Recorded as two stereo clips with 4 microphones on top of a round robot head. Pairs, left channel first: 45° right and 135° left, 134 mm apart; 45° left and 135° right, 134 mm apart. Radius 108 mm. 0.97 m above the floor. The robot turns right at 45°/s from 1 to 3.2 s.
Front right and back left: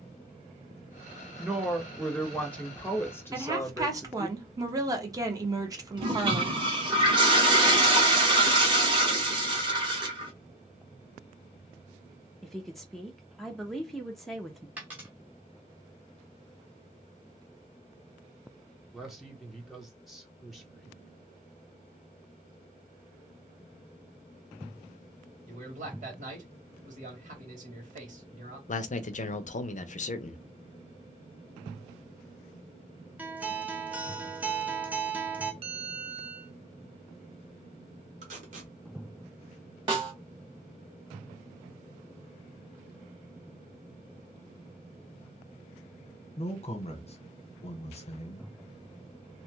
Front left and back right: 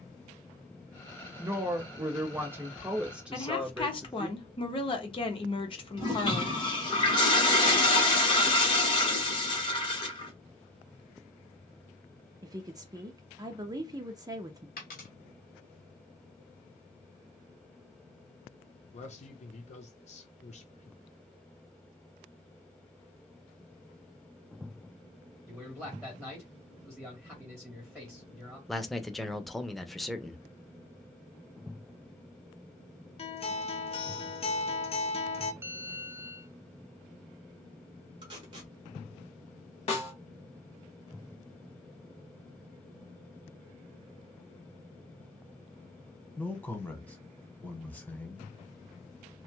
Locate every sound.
1.4 s a woman speaking: 150° right, 0.8 m; by 4.3 s 70° right, 0.8 m
3.3 s a woman speaking: 80° left, 1.0 m
6.0 s a toilet flushing: 90° left, 1.3 m
12.4 s a woman speaking: 130° right, 0.6 m
14.8 s a dropped coin: 60° left, 0.7 m
18.9 s a man speaking: 45° left, 0.8 m
25.5 s a man speaking: 135° left, 1.7 m
28.7 s a man speaking: 45° right, 0.6 m
33.2 s a guitar: 60° left, 0.8 m
35.6 s a bell: 160° left, 0.5 m
38.2 s tape being pulled: 170° left, 0.9 m
39.9 s a snare drum: 85° left, 1.9 m
46.4 s a man speaking: 30° right, 1.0 m